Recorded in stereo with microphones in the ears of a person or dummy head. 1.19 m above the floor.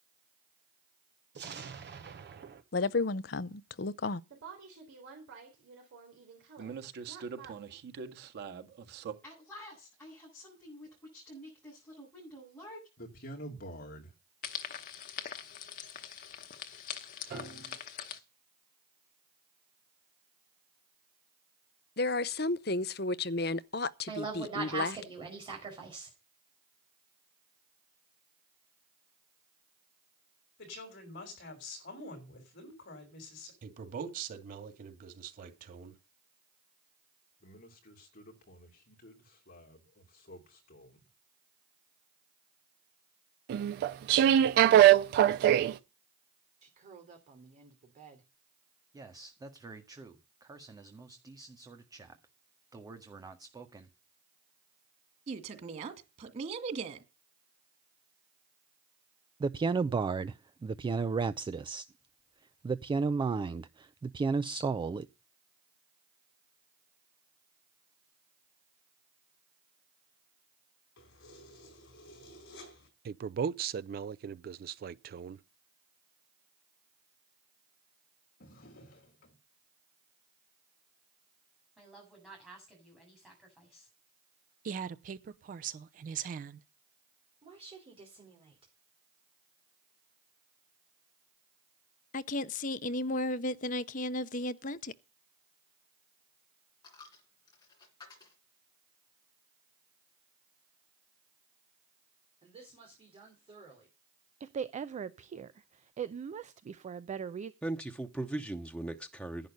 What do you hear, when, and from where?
1.4 s an explosion: 45° right (ahead or behind), 1.2 m
2.7 s a woman speaking: 65° left (ahead or behind), 0.5 m
4.3 s a woman speaking: 60° right (ahead or behind), 4 m
6.6 s a man speaking: 60° right (ahead or behind), 1.7 m
9.2 s a man speaking: 15° left (ahead or behind), 9.5 m
13.0 s a man speaking: 55° left (ahead or behind), 2.5 m
14.4 s frying: 55° left (ahead or behind), 0.9 m
17.3 s a piano: 40° right (ahead or behind), 6 m
22.0 s a woman speaking: 50° left (ahead or behind), 0.6 m
24.1 s a woman speaking: 20° right (ahead or behind), 5 m
30.6 s a woman speaking: 65° left (ahead or behind), 6 m
33.6 s a man speaking: 50° right (ahead or behind), 2.5 m
37.4 s a man speaking: 55° left (ahead or behind), 3 m
43.5 s chewing: 45° right (ahead or behind), 0.6 m
46.6 s a woman speaking: 35° right (ahead or behind), 3 m
48.9 s a man speaking: 10° right (ahead or behind), 1.8 m
55.3 s a woman speaking: 40° right (ahead or behind), 2 m
59.4 s a man speaking: 20° right (ahead or behind), 0.6 m
71.0 s keys jangling: 85° left, 4 m
73.0 s a man speaking: 45° right (ahead or behind), 0.5 m
78.4 s a drawer: 65° left (ahead or behind), 2.5 m
81.8 s a woman speaking: 5° left (ahead or behind), 7.5 m
84.7 s a woman speaking: 45° right (ahead or behind), 0.7 m
87.4 s a woman speaking: 25° right (ahead or behind), 4.5 m
92.1 s a woman speaking: 45° left (ahead or behind), 0.7 m
96.8 s a dropped coin: 40° left (ahead or behind), 2.5 m
102.4 s a man speaking: 25° right (ahead or behind), 5 m
104.4 s a woman speaking: 30° right (ahead or behind), 0.6 m
107.6 s a man speaking: 5° left (ahead or behind), 0.8 m